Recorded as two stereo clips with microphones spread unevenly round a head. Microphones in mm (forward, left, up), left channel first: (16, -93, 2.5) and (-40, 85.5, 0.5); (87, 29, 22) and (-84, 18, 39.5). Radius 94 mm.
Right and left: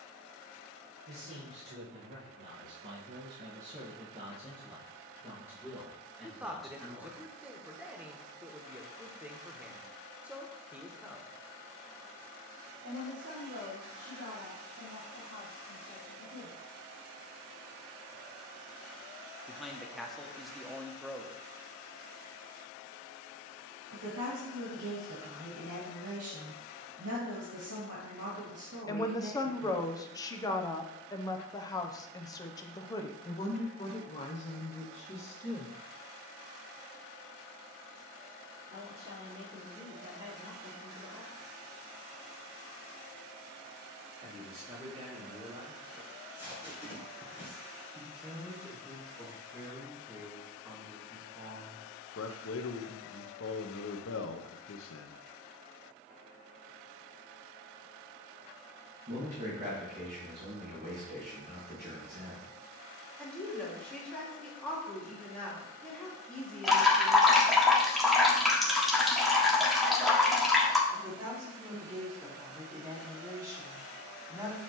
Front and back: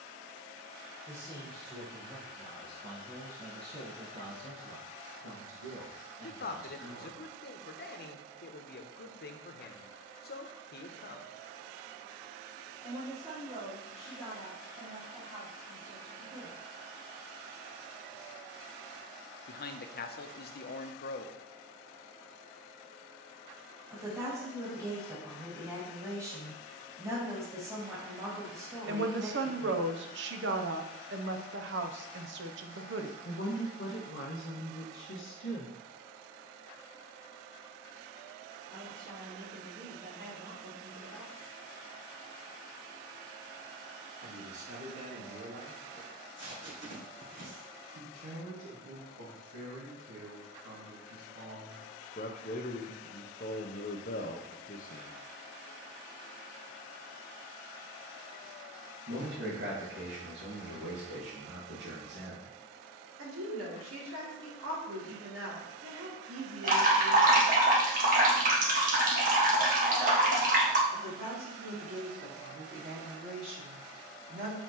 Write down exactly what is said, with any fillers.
This seems to have been recognized by those who have asserted that identifying God's will He and thought God's that if it was a power. good thing for Danny, it would be a good thing for him. So he has come. And when the sun rose, she got up and left the house in search of the boy. Behind the castle is the orange road. The bountiful gave her by in admiration, none knows the somewhat remarkable story. And when the sun rose, she got up and left the house in search of the hoodie. I wondered what it was on which she stood. How shall I make her believe that I have not returned to the house? Have you discovered that in real life? She tells a book of fairy tales from which is on. Perhaps later we can install another bell at this end. Momentary gratification is only the way station, not the journey's end. And you know, she attracts me awfully even now. Yet how easy it is to refuse. Of the bountiful gave her by in admiration, none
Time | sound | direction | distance
1.1 | a man speaking | 110° left | 2.0 m
6.2 | a man speaking | 25° left | 0.8 m
12.8 | a woman speaking | 130° left | 2.5 m
19.5 | a man speaking | 15° left | 0.7 m
23.9 | a woman speaking | 110° left | 2.5 m
28.9 | a woman speaking | 145° right | 0.7 m
33.2 | a woman speaking | 15° right | 1.7 m
38.7 | a woman speaking | 170° left | 3.5 m
44.2 | a man speaking | 165° left | 2.5 m
46.1 | tape being pulled | 175° right | 2.5 m
48.0 | a man speaking | 170° right | 1.6 m
52.1 | a man speaking | 50° right | 0.7 m
59.1 | a man speaking | 160° left | 2 m
63.2 | a woman speaking | 155° right | 2 m
66.6 | dripping | 165° right | 1.3 m
70.9 | a woman speaking | 175° left | 3.5 m